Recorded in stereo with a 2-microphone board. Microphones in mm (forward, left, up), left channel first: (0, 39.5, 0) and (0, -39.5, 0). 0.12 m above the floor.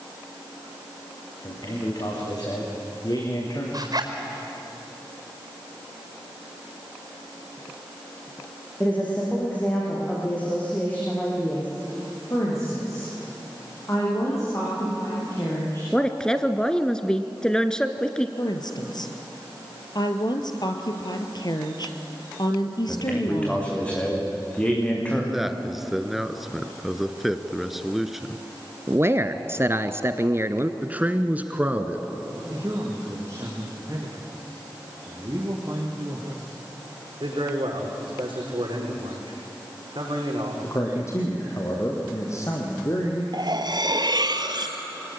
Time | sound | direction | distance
1.4 | a man speaking | 50° left (ahead or behind) | 7.5 m
3.7 | a zipper | 55° right (ahead or behind) | 4.5 m
8.8 | a woman speaking | 20° left (ahead or behind) | 5.5 m
12.3 | a woman speaking | 40° left (ahead or behind) | 9 m
15.9 | a woman speaking | 10° left (ahead or behind) | 1.4 m
18.4 | a woman speaking | 60° left (ahead or behind) | 2.5 m
22.9 | a man speaking | 15° left (ahead or behind) | 7.5 m
25.3 | a man speaking | centre (ahead or behind) | 1.4 m
28.9 | a man speaking | 30° right (ahead or behind) | 1.2 m
30.8 | a man speaking | 20° right (ahead or behind) | 1.7 m
32.5 | a man speaking | 35° right (ahead or behind) | 5 m
37.2 | a man speaking | 75° right (ahead or behind) | 7.5 m
40.6 | a man speaking | 40° left (ahead or behind) | 3.5 m
43.3 | cutlery clinking | 60° right (ahead or behind) | 1.8 m